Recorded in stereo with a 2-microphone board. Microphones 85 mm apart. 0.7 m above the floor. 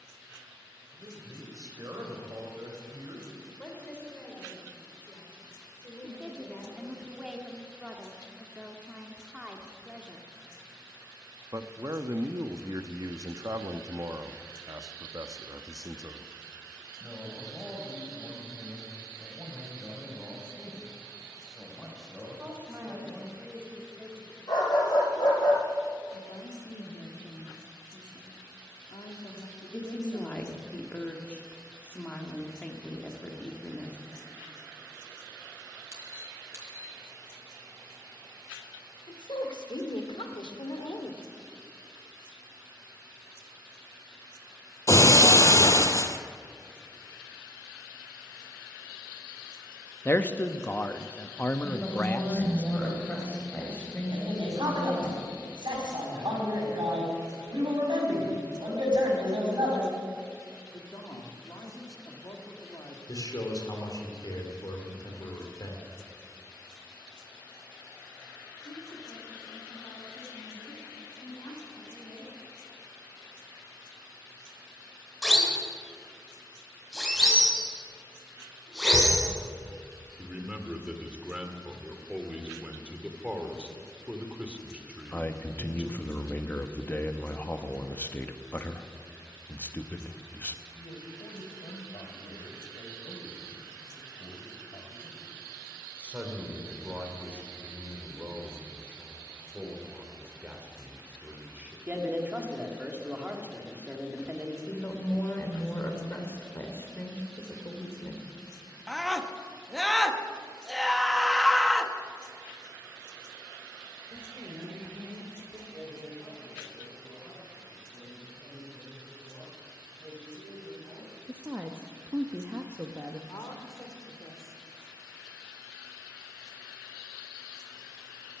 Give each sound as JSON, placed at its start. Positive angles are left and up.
{"t": 0.9, "sound": "a man speaking", "side_deg": -45, "distance_m": 3.0}
{"t": 3.6, "sound": "a woman speaking", "side_deg": 25, "distance_m": 3.0}
{"t": 6.0, "sound": "a woman speaking", "side_deg": -10, "distance_m": 1.2}
{"t": 11.5, "sound": "a man speaking", "side_deg": -45, "distance_m": 0.7}
{"t": 17.0, "sound": "a man speaking", "side_deg": 0, "distance_m": 4.0}
{"t": 22.3, "sound": "a woman speaking", "side_deg": -25, "distance_m": 3.0}
{"t": 24.5, "sound": "a dog barking", "side_deg": 60, "distance_m": 7.0}
{"t": 26.1, "sound": "a woman speaking", "side_deg": 55, "distance_m": 1.9}
{"t": 29.7, "sound": "a woman speaking", "side_deg": 15, "distance_m": 1.7}
{"t": 35.9, "sound": "a squeak", "side_deg": -35, "distance_m": 5.0}
{"t": 39.1, "sound": "a woman speaking", "side_deg": 70, "distance_m": 1.7}
{"t": 44.9, "sound": "breaking glass", "side_deg": 40, "distance_m": 0.9}
{"t": 50.0, "sound": "a man speaking", "side_deg": 25, "distance_m": 0.6}
{"t": 51.6, "sound": "a woman speaking", "side_deg": 15, "distance_m": 4.0}
{"t": 54.1, "sound": "a man speaking", "side_deg": -65, "distance_m": 5.0}
{"t": 60.7, "sound": "a man speaking", "side_deg": 45, "distance_m": 1.8}
{"t": 63.1, "sound": "a man speaking", "side_deg": 50, "distance_m": 2.5}
{"t": 68.6, "sound": "a woman speaking", "side_deg": 75, "distance_m": 6.0}
{"t": 75.2, "sound": "a siren", "side_deg": 5, "distance_m": 2.0}
{"t": 80.2, "sound": "a man speaking", "side_deg": -15, "distance_m": 1.6}
{"t": 85.1, "sound": "a man speaking", "side_deg": 20, "distance_m": 0.8}
{"t": 90.8, "sound": "a man speaking", "side_deg": 70, "distance_m": 3.0}
{"t": 96.0, "sound": "a man speaking", "side_deg": -20, "distance_m": 2.0}
{"t": 101.9, "sound": "a man speaking", "side_deg": -20, "distance_m": 1.8}
{"t": 104.7, "sound": "a woman speaking", "side_deg": 30, "distance_m": 2.5}
{"t": 108.9, "sound": "a scream", "side_deg": 0, "distance_m": 1.1}
{"t": 114.1, "sound": "a woman speaking", "side_deg": -70, "distance_m": 2.5}
{"t": 115.7, "sound": "a man speaking", "side_deg": 20, "distance_m": 7.0}
{"t": 121.3, "sound": "a woman speaking", "side_deg": -25, "distance_m": 0.8}
{"t": 123.3, "sound": "a woman speaking", "side_deg": 50, "distance_m": 2.0}